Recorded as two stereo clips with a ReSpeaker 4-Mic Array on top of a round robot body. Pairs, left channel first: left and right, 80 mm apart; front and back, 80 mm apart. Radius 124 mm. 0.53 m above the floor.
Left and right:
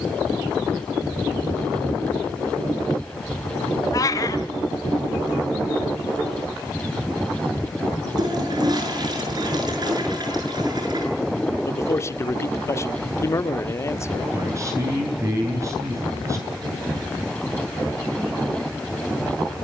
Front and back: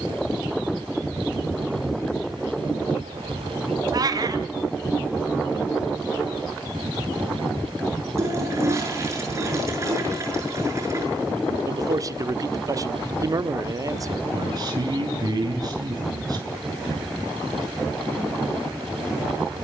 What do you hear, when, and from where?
3.9 s a cat meowing: 135° left, 1.7 m
8.2 s a toilet flushing: 125° right, 7 m
11.6 s a man speaking: 140° left, 1.3 m
14.3 s a man speaking: 140° right, 8 m